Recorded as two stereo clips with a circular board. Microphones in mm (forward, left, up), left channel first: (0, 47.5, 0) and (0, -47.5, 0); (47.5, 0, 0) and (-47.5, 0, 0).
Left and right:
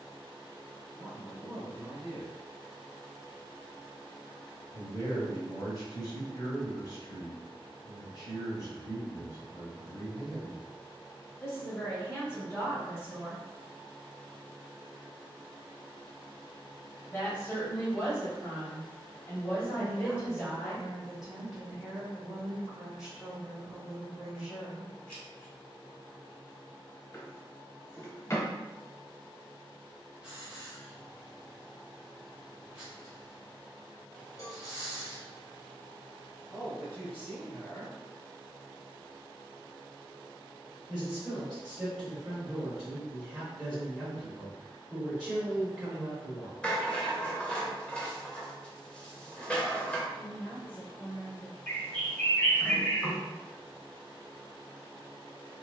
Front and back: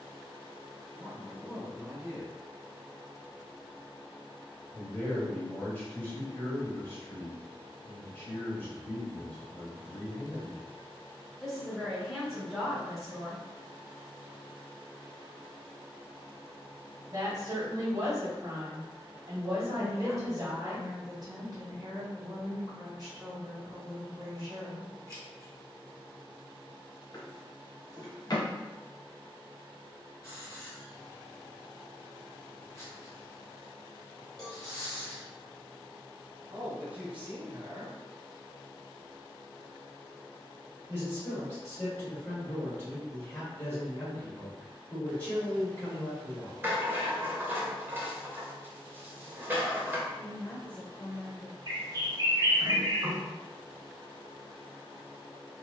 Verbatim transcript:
What did I do? And there they marched to Superior Street, and the cheers greeted like three men. This is a very handsome dog, Miss North. That certainly was a crime. And was I fit to die? The tent and hair of the woman crouched over a little brazier. Oh, but you've seen her. Missus Phillips stepped to the front door to meet the half dozen young people who were cheerily coming up the walk.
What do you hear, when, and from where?
0.9 s a man speaking: 125° right, 1.3 m
4.7 s a man speaking: 65° left, 1.2 m
11.4 s a woman speaking: 95° left, 1.2 m
17.1 s a woman speaking: 150° left, 1.5 m
19.8 s a woman speaking: 175° left, 1.4 m
25.1 s keys jangling: 160° left, 1.0 m
27.1 s a drawer: 40° left, 0.8 m
30.2 s a hiss: 20° right, 0.9 m
34.4 s a cowbell: 75° left, 1.1 m
36.5 s a man speaking: 140° left, 1.1 m
40.9 s a man speaking: 20° right, 0.9 m
46.6 s a rattle: 150° left, 0.6 m
50.2 s a woman speaking: 60° left, 1.1 m
51.7 s a bird: 155° left, 0.8 m